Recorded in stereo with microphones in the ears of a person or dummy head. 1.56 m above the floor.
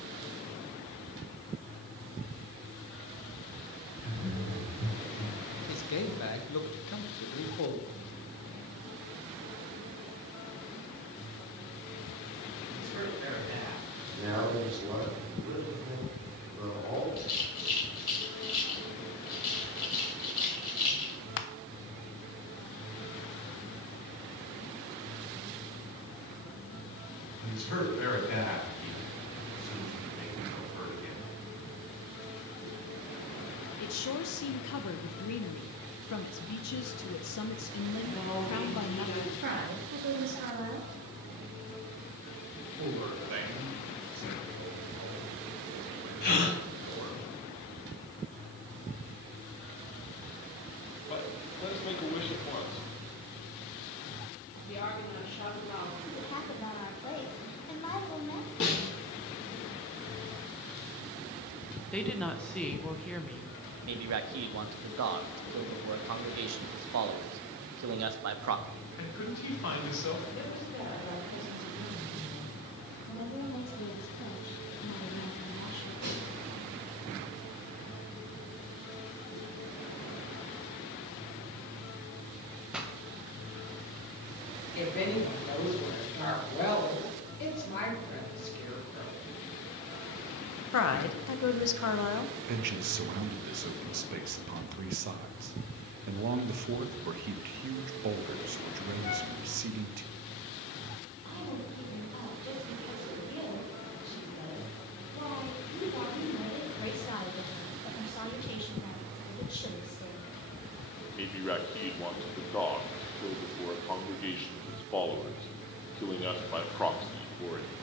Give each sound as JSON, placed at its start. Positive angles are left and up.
{"t": 4.0, "sound": "laughter", "side_deg": 75, "distance_m": 4.0}
{"t": 5.7, "sound": "a man speaking", "side_deg": 80, "distance_m": 0.9}
{"t": 12.7, "sound": "a man speaking", "side_deg": -60, "distance_m": 3.0}
{"t": 14.1, "sound": "a man speaking", "side_deg": -15, "distance_m": 4.0}
{"t": 17.2, "sound": "a rattle", "side_deg": 25, "distance_m": 1.4}
{"t": 21.4, "sound": "crushing", "side_deg": 55, "distance_m": 0.6}
{"t": 27.4, "sound": "a man speaking", "side_deg": 80, "distance_m": 3.5}
{"t": 33.8, "sound": "a woman speaking", "side_deg": 80, "distance_m": 0.5}
{"t": 38.1, "sound": "a woman speaking", "side_deg": 35, "distance_m": 1.9}
{"t": 39.4, "sound": "a woman speaking", "side_deg": -60, "distance_m": 1.1}
{"t": 42.8, "sound": "a man speaking", "side_deg": -70, "distance_m": 1.7}
{"t": 46.2, "sound": "a gasp", "side_deg": 50, "distance_m": 1.3}
{"t": 51.1, "sound": "a man speaking", "side_deg": 35, "distance_m": 1.1}
{"t": 54.7, "sound": "a woman speaking", "side_deg": 50, "distance_m": 1.6}
{"t": 56.0, "sound": "a woman speaking", "side_deg": 25, "distance_m": 1.0}
{"t": 58.6, "sound": "a snare drum", "side_deg": 70, "distance_m": 2.0}
{"t": 61.9, "sound": "a woman speaking", "side_deg": 5, "distance_m": 0.6}
{"t": 63.9, "sound": "a man speaking", "side_deg": -80, "distance_m": 0.6}
{"t": 69.0, "sound": "a man speaking", "side_deg": 70, "distance_m": 1.7}
{"t": 70.3, "sound": "a woman speaking", "side_deg": 65, "distance_m": 3.0}
{"t": 73.1, "sound": "a woman speaking", "side_deg": 75, "distance_m": 1.7}
{"t": 76.0, "sound": "a snare drum", "side_deg": -45, "distance_m": 3.0}
{"t": 82.7, "sound": "a pop", "side_deg": -5, "distance_m": 0.7}
{"t": 84.8, "sound": "a woman speaking", "side_deg": 55, "distance_m": 2.0}
{"t": 90.7, "sound": "a woman speaking", "side_deg": 80, "distance_m": 0.7}
{"t": 92.5, "sound": "a man speaking", "side_deg": -50, "distance_m": 0.6}
{"t": 99.0, "sound": "a flute", "side_deg": 35, "distance_m": 0.7}
{"t": 101.2, "sound": "a woman speaking", "side_deg": 30, "distance_m": 2.5}
{"t": 106.8, "sound": "a woman speaking", "side_deg": 20, "distance_m": 1.1}
{"t": 111.2, "sound": "a man speaking", "side_deg": 10, "distance_m": 0.7}